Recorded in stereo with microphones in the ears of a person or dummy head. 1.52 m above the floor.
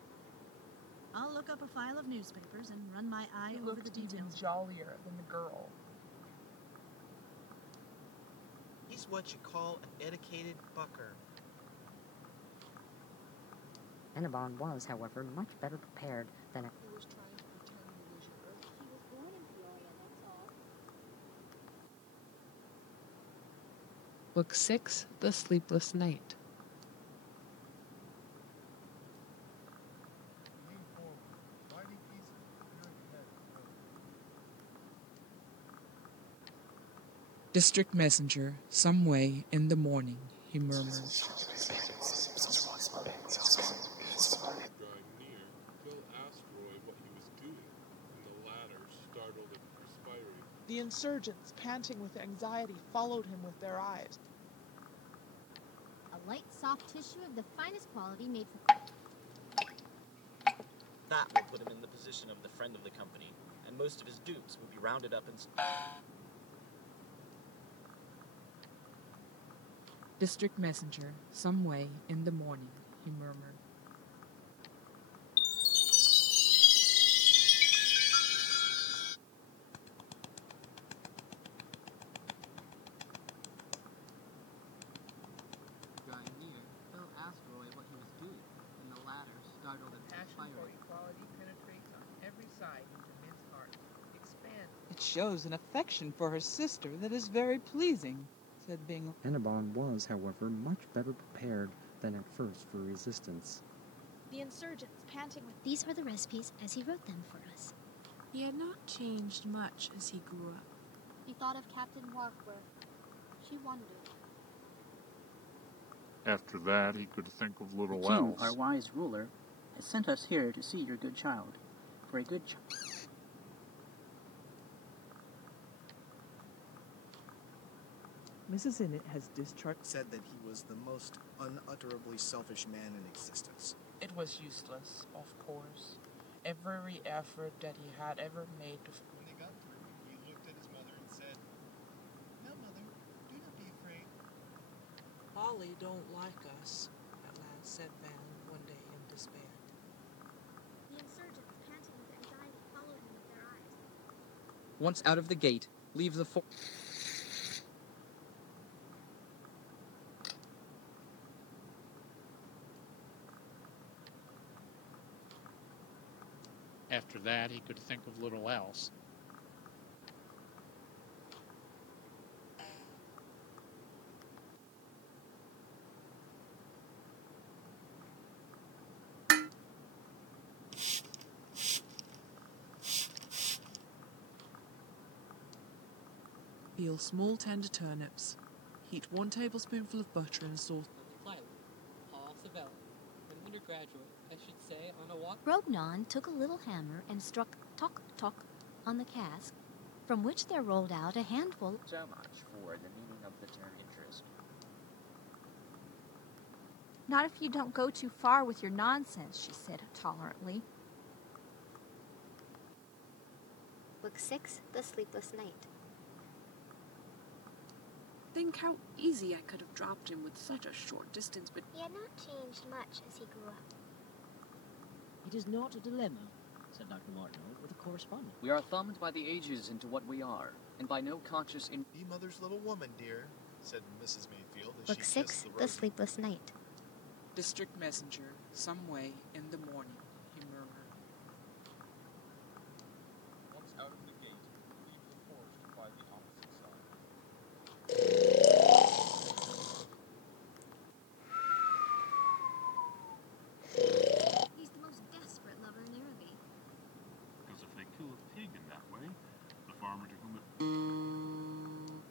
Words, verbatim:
I'll look up a file of newspapers and run my eye he over the details. He's jollier than the girl. He's what you call an educated bucker. Enoban was, however, much better prepared than a... He was trying to pretend he was your earth. He was born in Peoria, that's all. Book six, The Sleepless Night. District Messenger, some way in the morning, he murmured. The insurgents, panting with anxiety, followed him with their eyes. A light, soft tissue of the finest quality made for... That will put him in the position of the friend of the company, and most of his dupes will be rounded up and... District Messenger, some way in the morning, he murmured. Drawing near, Phil asked Roy what he was doing, and the latter, startled and passion for equality penetrates on every side into Mid's heart. Expand. It shows an affection for her sister that is very pleasing. Said Bingley. Enoban was, however, much better prepared than at first for resistance. The insurgents, panting with... These are the recipes as he wrote them for us. He had not changed much as he grew up. He thought of Captain Warkworth. She wondered. After that, he could think of little the king, else. Our wise ruler, has sent us here to see your good child. For a good child... Missus Innet has discharged... said that he was the most unutterably selfish man in existence. It was useless, of course. Every effort that he had ever made to... When they got through, he looked at his mother and said, "Now, Mother, do not be afraid." "Polly don't like us," at last said Van one day in despair. The insurgents, panting with anxiety, followed him with their eyes. Once out of the gate, leave the fort... After that, he could think of little else. Peel small tender turnips. Heat one tablespoonful of butter and sauce. Paul Savelli, an undergraduate, I should say, on a walk. Brognon took a little hammer and struck tock tock on the cask, from which there rolled out a handful. So much for the meaning of the term interest. Not if you don't go too far with your nonsense, she said tolerantly. Book six, The Sleepless Night. Think how easy I could have dropped him with such a short distance, but... He had not changed much as he grew up. It is not a dilemma, said Doctor Martineau, with a correspondent. We are thumbed by the ages into what we are, and by no conscious... In Be mother's little woman, dear, said Missus Mayfield as Book she six, the, the Sleepless Night. District Messenger, some way in the morning, he murmured. Once out of the gate, leave the forest by the opposite side. Because if they kill a pig in that way, the farmer to whom it...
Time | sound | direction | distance
1.1 | a woman speaking | 80° right | ?
3.5 | a woman speaking | 20° right (ahead or behind) | ?
8.9 | a man speaking | 85° left | ?
14.2 | a man speaking | 25° left (ahead or behind) | ?
16.8 | a woman speaking | 30° right (ahead or behind) | ?
18.7 | a woman speaking | 30° right (ahead or behind) | ?
24.4 | a woman speaking | 55° left (ahead or behind) | ?
30.6 | a man speaking | 60° left (ahead or behind) | ?
37.5 | a woman speaking | 60° right (ahead or behind) | ?
40.7 | whispering | 20° right (ahead or behind) | ?
44.8 | a man speaking | 55° right (ahead or behind) | ?
50.7 | a woman speaking | 20° left (ahead or behind) | ?
56.1 | a woman speaking | 70° left (ahead or behind) | ?
58.7 | dripping | 10° left (ahead or behind) | ?
61.1 | a man speaking | 75° right (ahead or behind) | ?
65.6 | a snare drum | 15° left (ahead or behind) | ?
70.2 | a woman speaking | 70° right (ahead or behind) | ?
75.4 | a chime | 45° left (ahead or behind) | ?
79.7 | a clap | 40° left (ahead or behind) | ?
86.1 | a man speaking | 15° right (ahead or behind) | ?
89.9 | a man speaking | 80° left | ?
94.9 | a woman speaking | 15° left (ahead or behind) | ?
99.2 | a man speaking | 60° right (ahead or behind) | ?
104.3 | a woman speaking | centre (ahead or behind) | ?
105.7 | a woman speaking | 65° left (ahead or behind) | ?
108.3 | a woman speaking | 85° right | ?
111.3 | a woman speaking | 25° right (ahead or behind) | ?
116.2 | a man speaking | 20° right (ahead or behind) | ?
117.9 | a man speaking | 20° right (ahead or behind) | ?
122.7 | a cupboard door | 50° left (ahead or behind) | ?
128.5 | a woman speaking | 55° left (ahead or behind) | ?
129.8 | a man speaking | 75° left (ahead or behind) | ?
134.0 | a woman speaking | 10° right (ahead or behind) | ?
139.1 | a man speaking | 55° right (ahead or behind) | ?
145.3 | a woman speaking | 60° left (ahead or behind) | ?
150.9 | a woman speaking | 60° left (ahead or behind) | ?
154.8 | a man speaking | 65° left (ahead or behind) | ?
156.5 | tearing paper | 65° left (ahead or behind) | ?
160.2 | a camera shutter | 65° left (ahead or behind) | ?
166.9 | a man speaking | 50° left (ahead or behind) | ?
172.6 | a snare drum | 45° left (ahead or behind) | ?
179.3 | dishes clattering | 50° right (ahead or behind) | ?
180.7 | a hiss | 30° right (ahead or behind) | ?
186.8 | a woman speaking | 75° right (ahead or behind) | ?
191.0 | a man speaking | 35° right (ahead or behind) | ?
195.5 | a woman speaking | 70° left (ahead or behind) | ?
201.9 | a man speaking | 15° right (ahead or behind) | ?
207.1 | a woman speaking | 20° left (ahead or behind) | ?
214.0 | a woman speaking | 55° left (ahead or behind) | ?
218.3 | a woman speaking | 85° right | ?
221.7 | a woman speaking | 5° left (ahead or behind) | ?
225.2 | a man speaking | 75° left (ahead or behind) | ?
228.4 | a man speaking | 30° left (ahead or behind) | ?
231.9 | a man speaking | 65° left (ahead or behind) | ?
234.9 | a woman speaking | 65° left (ahead or behind) | ?
237.4 | a woman speaking | 80° left | ?
243.5 | a man speaking | 25° right (ahead or behind) | ?
247.9 | snoring | 45° left (ahead or behind) | ?
254.6 | a woman speaking | 80° left | ?
257.5 | a man speaking | centre (ahead or behind) | ?
260.6 | a guitar | 65° right (ahead or behind) | ?